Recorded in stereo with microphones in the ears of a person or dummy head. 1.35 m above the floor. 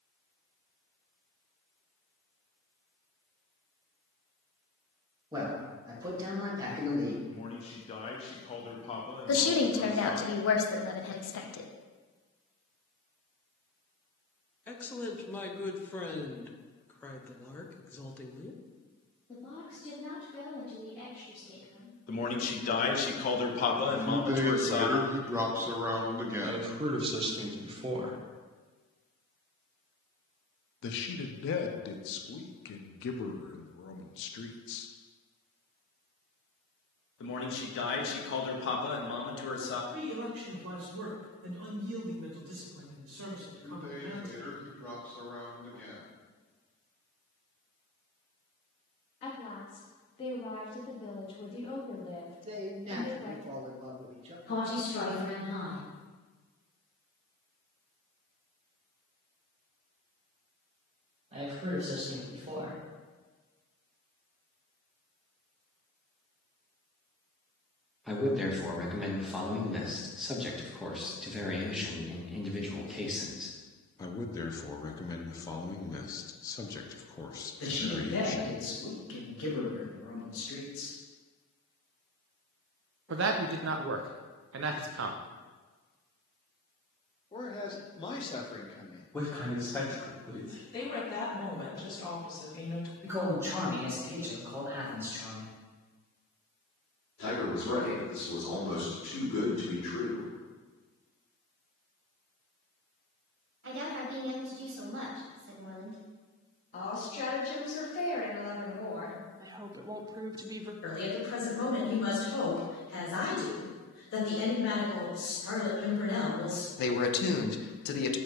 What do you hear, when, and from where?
5.3 s a man speaking: 25° right (ahead or behind), 1.8 m
7.3 s a man speaking: 30° left (ahead or behind), 0.6 m
9.3 s a woman speaking: 90° left, 0.8 m
14.7 s a woman speaking: 10° left (ahead or behind), 0.6 m
19.3 s a woman speaking: 10° left (ahead or behind), 2.5 m
22.1 s a man speaking: 50° left (ahead or behind), 1.0 m
23.9 s a man speaking: 15° right (ahead or behind), 0.9 m
26.4 s a man speaking: 35° right (ahead or behind), 0.9 m
30.8 s a man speaking: 65° left (ahead or behind), 0.6 m
37.2 s a man speaking: 70° left (ahead or behind), 1.1 m
39.9 s a man speaking: 70° right (ahead or behind), 1.3 m
43.4 s a man speaking: 10° left (ahead or behind), 2.5 m
49.2 s a woman speaking: 25° left (ahead or behind), 0.8 m
52.4 s a man speaking: 35° right (ahead or behind), 0.7 m
54.5 s a woman speaking: 60° left (ahead or behind), 2 m
61.3 s a man speaking: 30° right (ahead or behind), 1.6 m
68.1 s a man speaking: 5° right (ahead or behind), 1.2 m
74.0 s a man speaking: 15° left (ahead or behind), 0.7 m
77.6 s a man speaking: 80° left, 2 m
83.1 s a man speaking: 65° right (ahead or behind), 0.5 m
87.3 s a man speaking: 25° left (ahead or behind), 0.6 m
89.1 s a man speaking: 10° left (ahead or behind), 1.5 m
90.7 s a woman speaking: 20° left (ahead or behind), 2.5 m
93.0 s a man speaking: 15° right (ahead or behind), 2.5 m
97.2 s a man speaking: 85° left, 2.5 m
103.7 s a woman speaking: 75° right (ahead or behind), 1.6 m
106.7 s a woman speaking: 45° left (ahead or behind), 2 m
109.4 s a woman speaking: 20° right (ahead or behind), 0.6 m
110.8 s a woman speaking: 65° left (ahead or behind), 2.0 m
116.8 s a man speaking: 65° left (ahead or behind), 0.7 m